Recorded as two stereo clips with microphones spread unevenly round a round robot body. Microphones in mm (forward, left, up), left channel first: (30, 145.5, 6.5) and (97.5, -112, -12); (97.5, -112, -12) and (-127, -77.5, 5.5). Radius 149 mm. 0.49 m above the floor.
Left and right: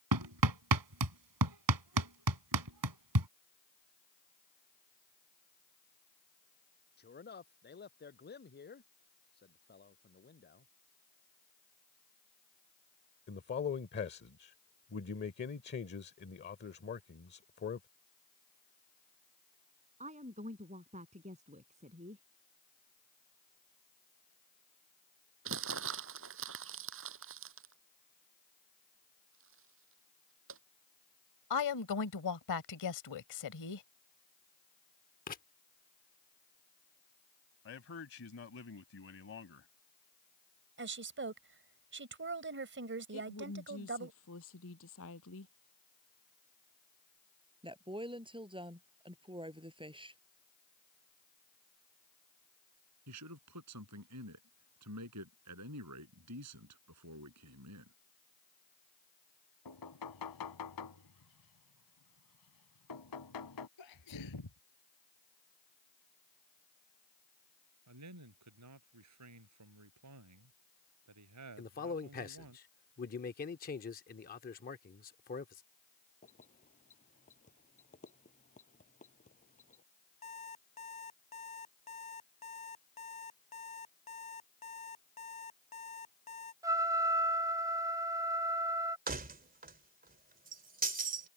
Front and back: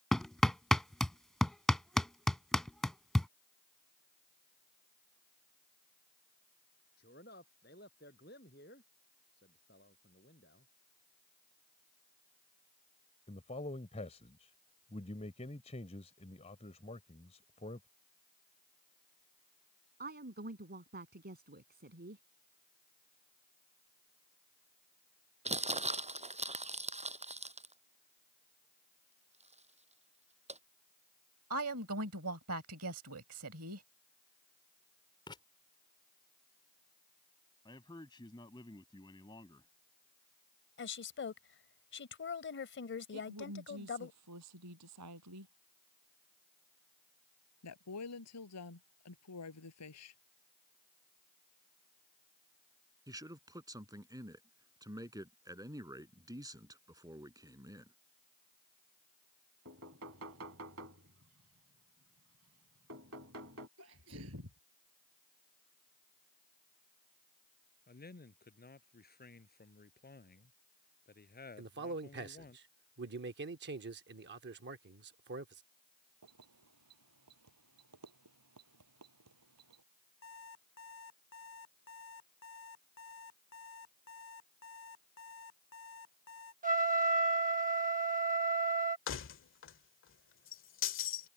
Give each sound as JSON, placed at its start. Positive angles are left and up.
{"t": 0.1, "sound": "hammering", "azimuth_deg": -100}
{"t": 7.0, "sound": "a man speaking", "azimuth_deg": 50}
{"t": 13.3, "sound": "a man speaking", "azimuth_deg": 55}
{"t": 20.0, "sound": "a woman speaking", "azimuth_deg": -145}
{"t": 25.4, "sound": "crumpling", "azimuth_deg": -130}
{"t": 31.5, "sound": "a woman speaking", "azimuth_deg": 130}
{"t": 35.3, "sound": "writing", "azimuth_deg": 55}
{"t": 37.6, "sound": "a man speaking", "azimuth_deg": 65}
{"t": 40.8, "sound": "a woman speaking", "azimuth_deg": -35}
{"t": 43.1, "sound": "a woman speaking", "azimuth_deg": 155}
{"t": 47.6, "sound": "a woman speaking", "azimuth_deg": -5}
{"t": 53.1, "sound": "a man speaking", "azimuth_deg": -115}
{"t": 59.6, "sound": "knocking", "azimuth_deg": 125}
{"t": 63.8, "sound": "a sneeze", "azimuth_deg": 125}
{"t": 67.9, "sound": "a man speaking", "azimuth_deg": -55}
{"t": 71.6, "sound": "a man speaking", "azimuth_deg": 155}
{"t": 76.2, "sound": "keys jangling", "azimuth_deg": 170}
{"t": 80.2, "sound": "an alarm clock", "azimuth_deg": 40}
{"t": 86.6, "sound": "a trumpet", "azimuth_deg": -145}
{"t": 89.1, "sound": "keys jangling", "azimuth_deg": -25}